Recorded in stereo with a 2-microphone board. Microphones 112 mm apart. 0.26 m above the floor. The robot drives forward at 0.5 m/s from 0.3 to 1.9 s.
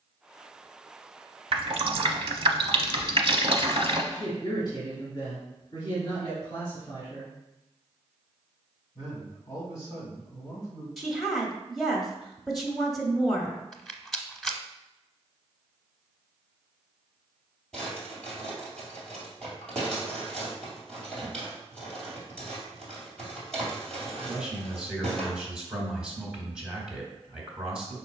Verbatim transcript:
He had irritated her then, for he had not yet classified her. Then, all of a sudden, along from the She had, yes, but she wanted more. Brushing the cigarette ashes from my smoking jacket, I crossed the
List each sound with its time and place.
1.5 s dripping: 55° right (ahead or behind), 0.7 m
4.1 s a man speaking: 35° left (ahead or behind), 2.0 m
8.9 s a man speaking: 30° left (ahead or behind), 1.7 m
11.0 s a woman speaking: centre (ahead or behind), 0.9 m
13.7 s a rattle: centre (ahead or behind), 0.6 m
17.7 s a drawer: 5° left (ahead or behind), 2 m
24.3 s a man speaking: 10° right (ahead or behind), 1.6 m